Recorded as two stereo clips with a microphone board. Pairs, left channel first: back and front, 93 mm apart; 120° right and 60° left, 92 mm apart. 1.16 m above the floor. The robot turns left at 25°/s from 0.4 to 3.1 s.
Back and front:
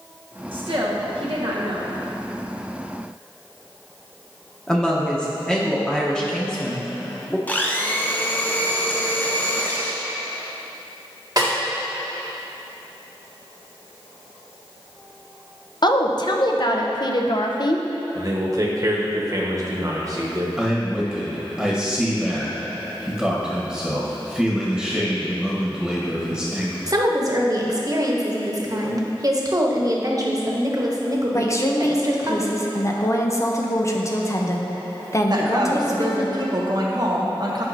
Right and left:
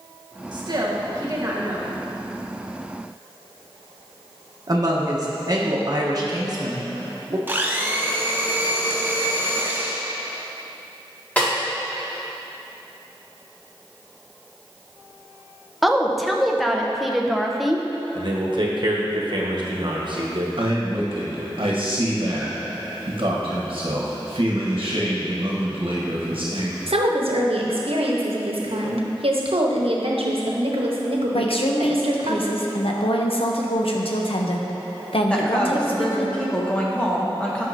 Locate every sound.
0.5 s a woman speaking: 25° left, 1.2 m; by 1.9 s 10° right, 1.2 m
4.7 s a woman speaking: 100° left, 0.9 m
7.5 s a blender: 115° left, 0.7 m
11.4 s a snare drum: 45° right, 2 m
15.8 s a woman speaking: 150° left, 0.6 m
18.1 s a man speaking: 45° left, 1.1 m
20.6 s a man speaking: 90° left, 1.1 m
26.9 s a woman speaking: 50° left, 0.9 m
31.3 s a woman speaking: 125° right, 0.7 m
35.3 s a woman speaking: 40° right, 0.8 m